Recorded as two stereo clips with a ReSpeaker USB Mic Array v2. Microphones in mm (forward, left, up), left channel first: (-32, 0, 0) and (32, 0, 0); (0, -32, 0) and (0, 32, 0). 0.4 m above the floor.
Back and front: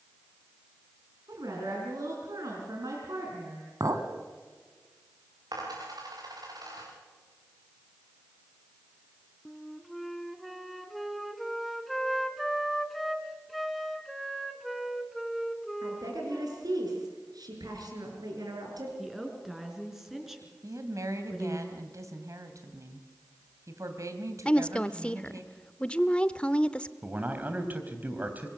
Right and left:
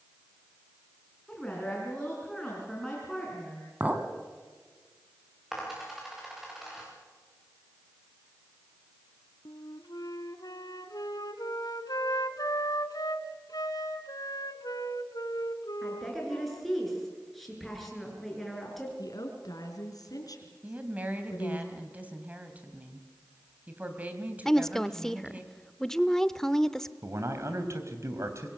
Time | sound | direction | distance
1.3 | a woman speaking | 5° right | 4.5 m
3.8 | a clink | 25° left | 2 m
5.5 | a dropped coin | 5° left | 8 m
9.4 | a flute | 90° right | 1.2 m
15.8 | a woman speaking | straight ahead | 7 m
19.0 | a woman speaking | 85° right | 4.5 m
20.6 | a woman speaking | 30° left | 3 m
24.4 | a woman speaking | 155° right | 0.8 m
27.0 | a man speaking | 60° left | 3 m